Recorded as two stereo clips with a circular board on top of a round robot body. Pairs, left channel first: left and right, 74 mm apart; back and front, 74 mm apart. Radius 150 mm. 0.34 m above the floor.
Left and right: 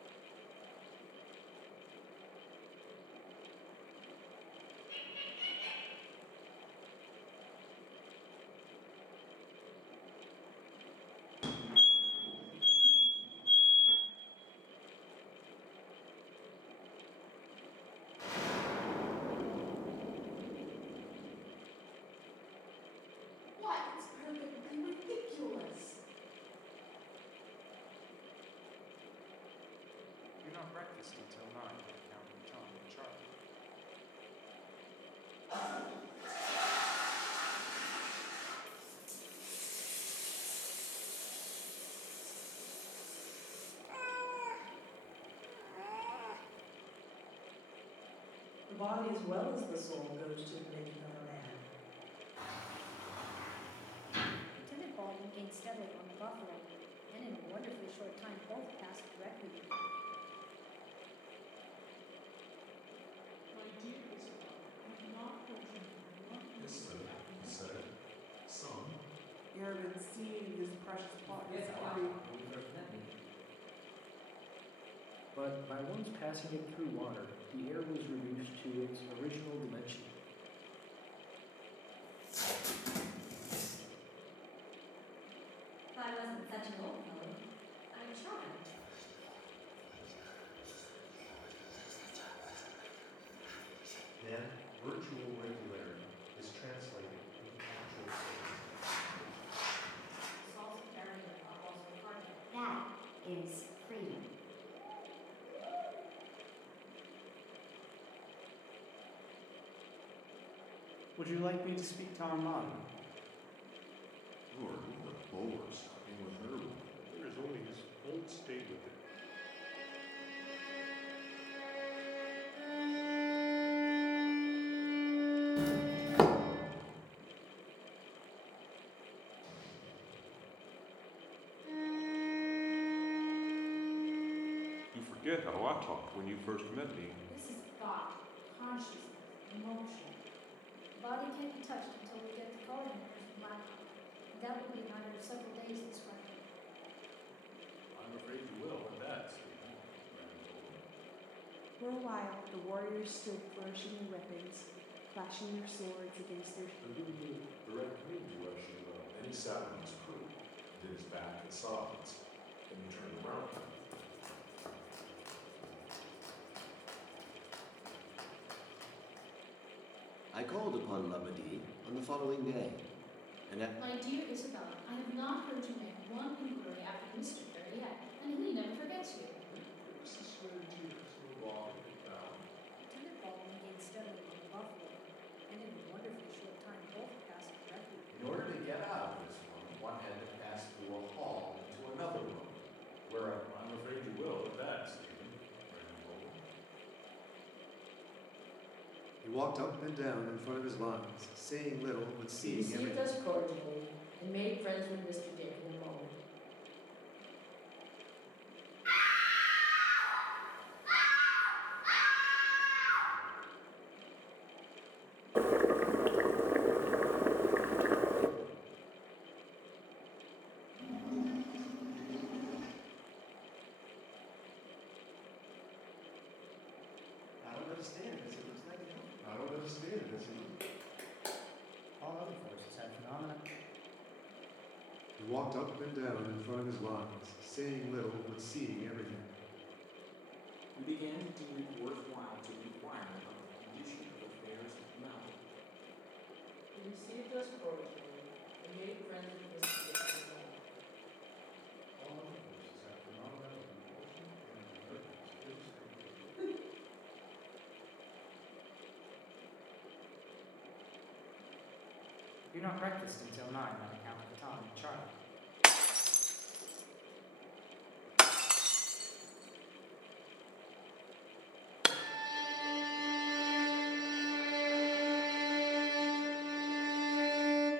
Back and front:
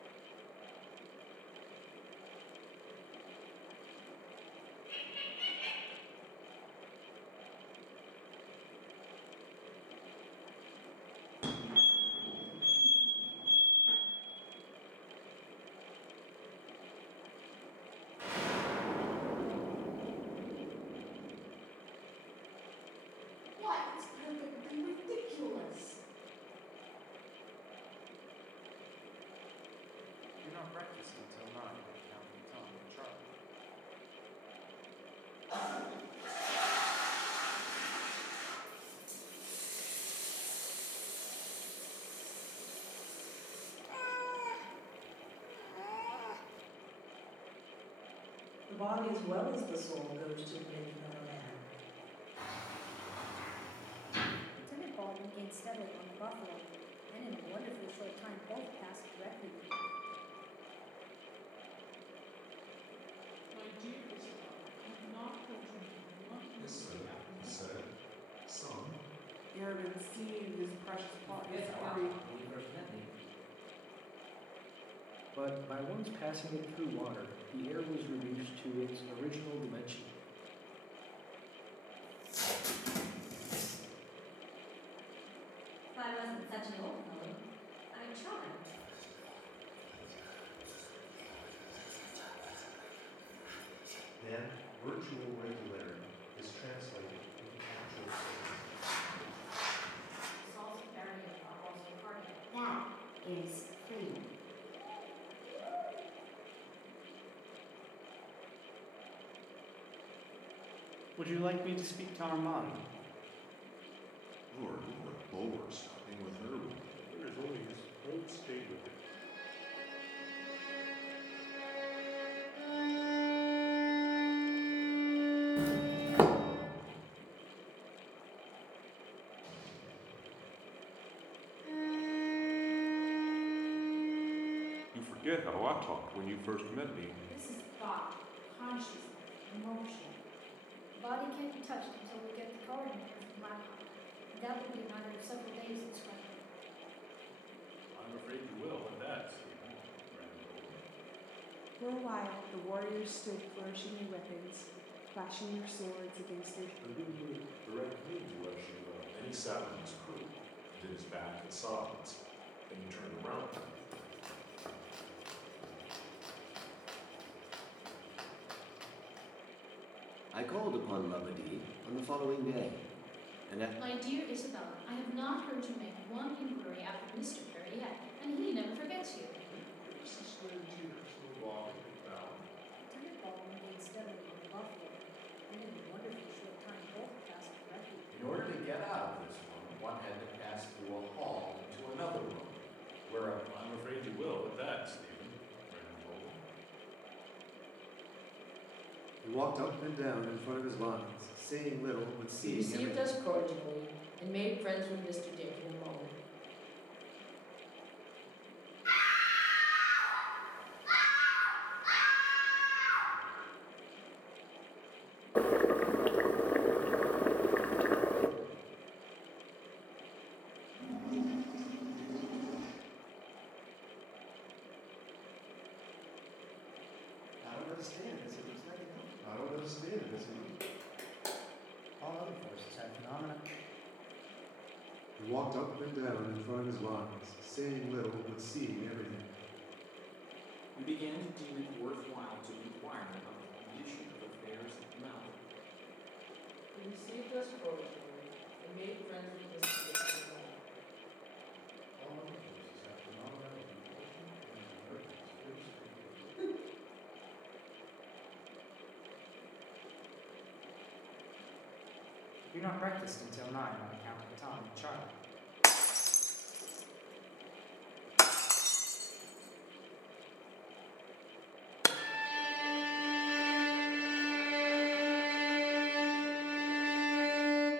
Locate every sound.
4.9 s laughter: 120° left, 2 m; by 6.0 s 105° left, 2.5 m
11.4 s a fire alarm: 15° left, 1.9 m
18.2 s an explosion: 55° left, 1.4 m
23.6 s a woman speaking: 20° left, 1.6 m
30.4 s a man speaking: 5° left, 0.9 m
35.5 s a toilet flushing: 145° left, 2.5 m
38.7 s a running tap: straight ahead, 3 m
43.8 s a cat meowing: 145° right, 0.6 m
48.7 s a woman speaking: 35° left, 2.5 m
52.4 s a sliding door: 145° left, 3.5 m
54.6 s a woman speaking: 160° left, 1.2 m
59.7 s a piano: 95° left, 1.2 m
63.5 s a woman speaking: 70° left, 1.1 m
66.6 s a man speaking: 15° right, 2.5 m
69.5 s a woman speaking: 55° right, 1.3 m
71.2 s a man speaking: 40° left, 3 m
75.4 s a man speaking: 50° left, 1.0 m
82.0 s tape being pulled: 135° left, 0.8 m
86.0 s a woman speaking: 140° left, 2 m
88.7 s whispering: 25° left, 1.3 m
94.2 s a man speaking: 175° left, 1.9 m
97.6 s footsteps: straight behind, 2 m; by 100.3 s 50° left, 1.5 m
100.4 s a woman speaking: 115° left, 3 m
102.5 s a woman speaking: 165° right, 2 m
104.6 s a bird: 100° left, 2.5 m
111.2 s a man speaking: 65° left, 1.0 m
114.5 s a man speaking: 65° left, 0.9 m
117.0 s a man speaking: 170° right, 1.2 m
119.1 s a violin: 25° left, 1.0 m
122.5 s a violin: 25° right, 1.5 m
125.6 s a doorbell: 15° left, 1.4 m
129.4 s an explosion: 115° left, 2.5 m
131.6 s a violin: 135° right, 1.1 m
134.9 s a man speaking: 40° right, 0.9 m
137.3 s a woman speaking: 105° left, 2.5 m
140.9 s a woman speaking: 60° left, 1.7 m
147.9 s a man speaking: 50° left, 1.2 m
151.8 s a woman speaking: 135° left, 0.8 m
156.8 s a man speaking: 50° left, 1.2 m
159.1 s a man speaking: 80° left, 1.9 m
163.5 s chopping: 70° left, 0.9 m
170.3 s a man speaking: 15° right, 0.8 m
173.8 s a woman speaking: 100° left, 1.9 m
179.5 s a man speaking: 105° left, 2 m
182.8 s a woman speaking: straight behind, 1.2 m
188.1 s a man speaking: 125° left, 2 m
193.5 s a man speaking: 85° left, 1.5 m
199.2 s a man speaking: 5° left, 1.1 m
202.4 s a woman speaking: 80° left, 1.6 m
208.8 s a scream: 155° left, 2.5 m
215.3 s boiling: 130° right, 0.5 m
220.8 s a splash: 15° left, 1.4 m
227.4 s a man speaking: 15° right, 1.9 m
229.2 s a man speaking: 20° left, 3 m
230.6 s a clap: 145° left, 1.6 m
232.0 s a man speaking: 120° right, 1.1 m
233.4 s a finger snap: 15° right, 2.5 m
235.2 s a man speaking: straight ahead, 1.0 m
240.8 s a man speaking: 115° left, 1.2 m
246.7 s a woman speaking: 135° left, 3 m
249.6 s dishes clattering: 130° left, 0.7 m
252.0 s a man speaking: straight ahead, 2 m
256.4 s a giggle: 150° left, 2 m
262.5 s a man speaking: 145° left, 1.2 m
265.6 s breaking glass: 165° right, 0.5 m
272.0 s a violin: 70° right, 0.7 m